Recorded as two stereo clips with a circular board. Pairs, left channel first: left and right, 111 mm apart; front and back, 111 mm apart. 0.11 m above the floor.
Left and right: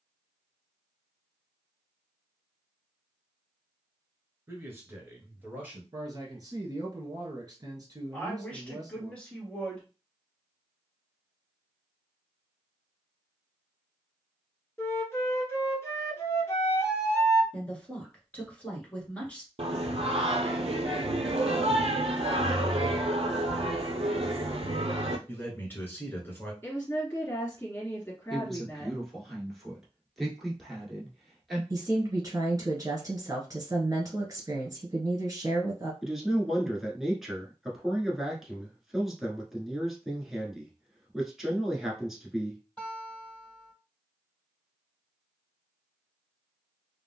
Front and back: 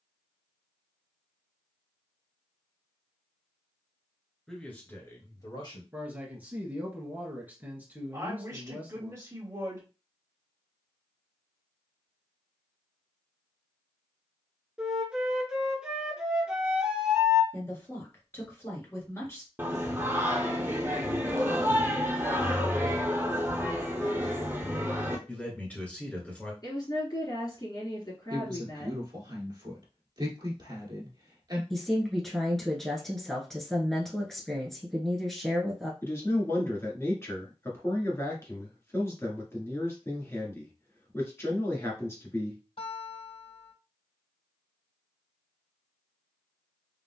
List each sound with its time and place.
4.5 s a man speaking: 75° right, 1.2 m; by 5.8 s 20° right, 1.7 m
5.9 s a man speaking: 115° right, 1.4 m
8.1 s a woman speaking: 160° left, 1.5 m
14.8 s a flute: 110° left, 0.9 m
17.5 s a woman speaking: 25° left, 1.6 m
19.6 s singing: 110° right, 0.6 m
25.3 s a man speaking: 55° left, 1.2 m
26.6 s a woman speaking: 30° left, 2.5 m
28.3 s a woman speaking: straight behind, 1.7 m
31.7 s a woman speaking: 85° right, 1.3 m
36.0 s a man speaking: 5° right, 1.1 m
42.8 s a guitar: 15° left, 2 m